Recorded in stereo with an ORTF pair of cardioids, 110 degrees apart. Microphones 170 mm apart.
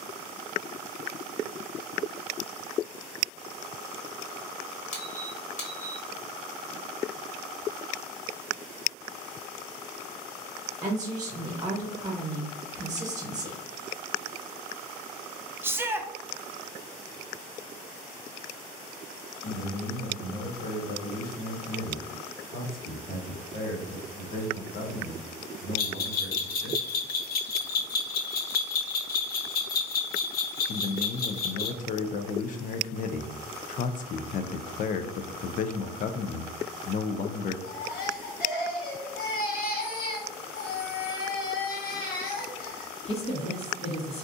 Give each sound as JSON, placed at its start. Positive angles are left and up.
{"t": 4.9, "sound": "a squeak", "azimuth_deg": 50, "distance_m": 1.4}
{"t": 10.8, "sound": "a woman speaking", "azimuth_deg": -25, "distance_m": 0.9}
{"t": 15.6, "sound": "a shout", "azimuth_deg": -15, "distance_m": 0.6}
{"t": 19.4, "sound": "a man speaking", "azimuth_deg": 60, "distance_m": 1.5}
{"t": 25.8, "sound": "a bell", "azimuth_deg": 60, "distance_m": 1.0}
{"t": 30.7, "sound": "a man speaking", "azimuth_deg": 50, "distance_m": 0.5}
{"t": 37.6, "sound": "a baby crying", "azimuth_deg": 70, "distance_m": 1.9}
{"t": 43.0, "sound": "a woman speaking", "azimuth_deg": 35, "distance_m": 1.0}